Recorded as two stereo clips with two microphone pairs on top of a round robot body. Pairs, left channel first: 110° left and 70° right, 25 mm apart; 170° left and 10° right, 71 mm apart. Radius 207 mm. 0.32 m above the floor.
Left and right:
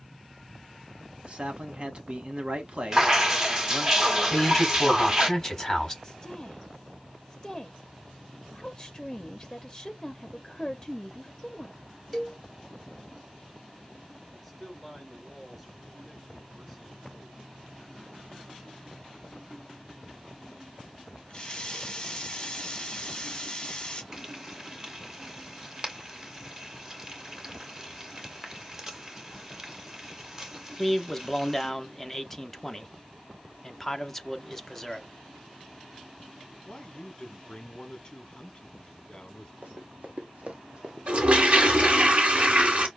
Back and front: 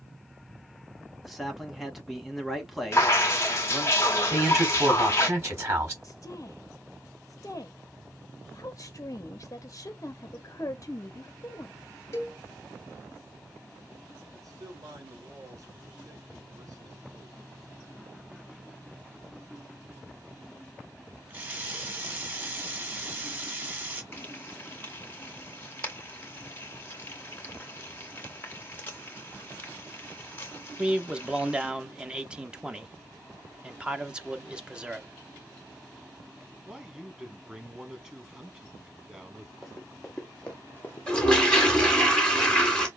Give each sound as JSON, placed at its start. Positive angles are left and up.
{"t": 1.2, "sound": "a man speaking", "azimuth_deg": -95, "distance_m": 1.8}
{"t": 2.9, "sound": "dripping", "azimuth_deg": -135, "distance_m": 1.4}
{"t": 4.3, "sound": "a man speaking", "azimuth_deg": 30, "distance_m": 3.5}
{"t": 6.0, "sound": "a woman speaking", "azimuth_deg": -175, "distance_m": 1.1}
{"t": 12.1, "sound": "a cowbell", "azimuth_deg": -145, "distance_m": 2.0}
{"t": 14.3, "sound": "a man speaking", "azimuth_deg": 10, "distance_m": 3.0}
{"t": 21.3, "sound": "a running tap", "azimuth_deg": 45, "distance_m": 1.9}
{"t": 24.1, "sound": "frying", "azimuth_deg": -130, "distance_m": 2.0}
{"t": 30.8, "sound": "a man speaking", "azimuth_deg": 20, "distance_m": 1.0}
{"t": 36.6, "sound": "a man speaking", "azimuth_deg": 55, "distance_m": 1.8}
{"t": 39.6, "sound": "running footsteps", "azimuth_deg": -100, "distance_m": 1.3}
{"t": 41.1, "sound": "a toilet flushing", "azimuth_deg": -115, "distance_m": 1.7}